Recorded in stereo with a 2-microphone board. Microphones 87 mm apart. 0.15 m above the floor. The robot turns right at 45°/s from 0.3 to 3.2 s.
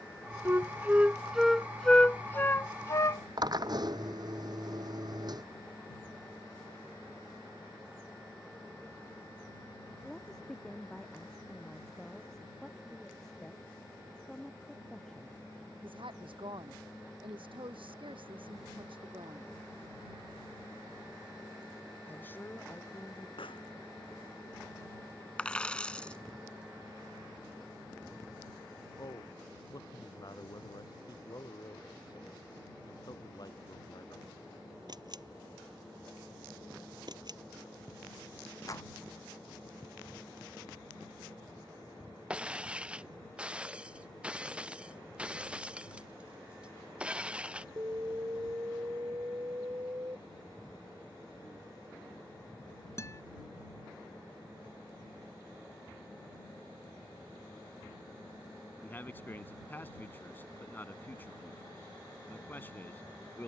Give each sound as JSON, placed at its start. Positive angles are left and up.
{"t": 0.5, "sound": "a flute", "side_deg": -30}
{"t": 3.4, "sound": "a drill", "side_deg": -50}
{"t": 10.0, "sound": "a woman speaking", "side_deg": 5}
{"t": 15.8, "sound": "a woman speaking", "side_deg": -75}
{"t": 22.1, "sound": "a woman speaking", "side_deg": 25}
{"t": 23.4, "sound": "a pop", "side_deg": 75}
{"t": 25.4, "sound": "a dropped coin", "side_deg": 15}
{"t": 29.0, "sound": "a man speaking", "side_deg": 50}
{"t": 34.9, "sound": "a camera shutter", "side_deg": -55}
{"t": 38.7, "sound": "a clap", "side_deg": 40}
{"t": 42.3, "sound": "breaking glass", "side_deg": -10}
{"t": 47.8, "sound": "an alarm", "side_deg": -40}
{"t": 53.0, "sound": "a guitar", "side_deg": 35}
{"t": 58.8, "sound": "a man speaking", "side_deg": 25}